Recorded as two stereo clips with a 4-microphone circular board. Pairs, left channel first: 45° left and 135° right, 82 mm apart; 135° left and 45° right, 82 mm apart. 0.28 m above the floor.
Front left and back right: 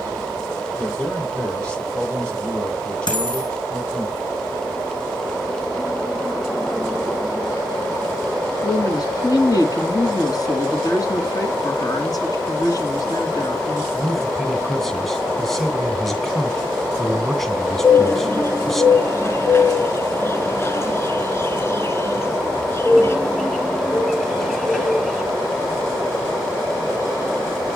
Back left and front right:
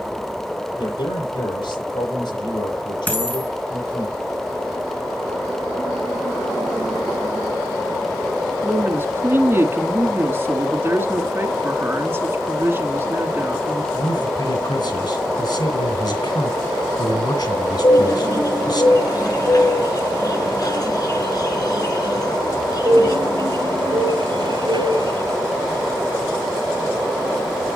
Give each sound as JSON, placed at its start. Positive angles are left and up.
{"t": 0.8, "sound": "a man speaking", "azimuth_deg": 120, "distance_m": 7.0}
{"t": 3.1, "sound": "a dropped coin", "azimuth_deg": 65, "distance_m": 3.5}
{"t": 8.6, "sound": "a woman speaking", "azimuth_deg": 15, "distance_m": 3.0}
{"t": 13.9, "sound": "a man speaking", "azimuth_deg": 130, "distance_m": 2.5}
{"t": 17.8, "sound": "a bird", "azimuth_deg": 100, "distance_m": 1.4}
{"t": 22.9, "sound": "a bird", "azimuth_deg": -40, "distance_m": 2.0}